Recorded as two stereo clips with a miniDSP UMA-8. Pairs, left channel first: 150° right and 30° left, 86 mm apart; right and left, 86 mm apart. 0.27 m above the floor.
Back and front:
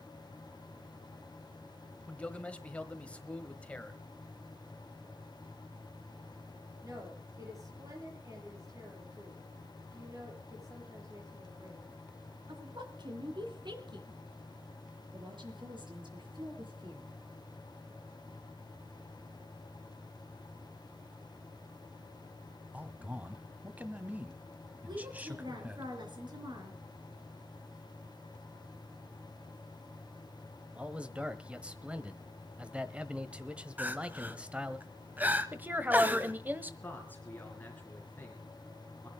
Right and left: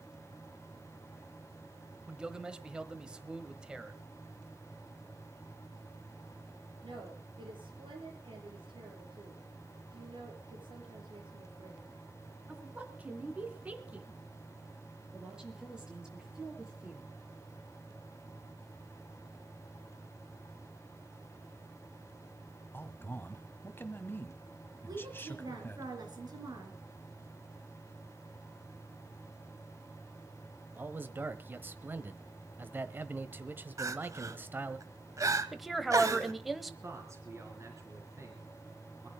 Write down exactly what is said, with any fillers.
When Gilgamesh beheld them, he swooned with terror. No, it is splendid and it is terrible too. You know, it sometimes makes me afraid. Of what can you be thinking? The watching Philistines were filled with fear. All gone? What can that mean? And we should take that for our lesson tomorrow. All was dark, yet splendid, as that ebony to which has been likened the style of... Secure, however, in the inn spots we all naturally fail. On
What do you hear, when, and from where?
2.1 s a man speaking: 155° left, 1.2 m
6.8 s a woman speaking: 80° left, 5.5 m
12.5 s a woman speaking: 15° left, 2.5 m
15.1 s a woman speaking: 10° left, 6 m
22.7 s a man speaking: 35° right, 1.3 m
24.9 s a woman speaking: 55° left, 4 m
30.8 s a man speaking: 85° left, 1.0 m
33.8 s crying: 85° left, 1.0 m
35.5 s a woman speaking: 5° left, 1.1 m
36.8 s a man speaking: 140° left, 3.5 m